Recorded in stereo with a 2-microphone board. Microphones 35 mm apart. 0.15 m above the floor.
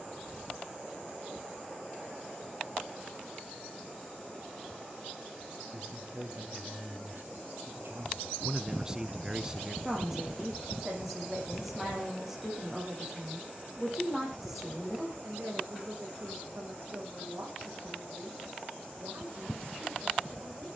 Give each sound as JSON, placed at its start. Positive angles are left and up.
{"t": 5.7, "sound": "a man speaking", "side_deg": -60, "distance_m": 6.0}
{"t": 8.4, "sound": "a man speaking", "side_deg": -20, "distance_m": 1.0}
{"t": 9.8, "sound": "a woman speaking", "side_deg": -5, "distance_m": 7.5}
{"t": 15.2, "sound": "a woman speaking", "side_deg": -65, "distance_m": 9.0}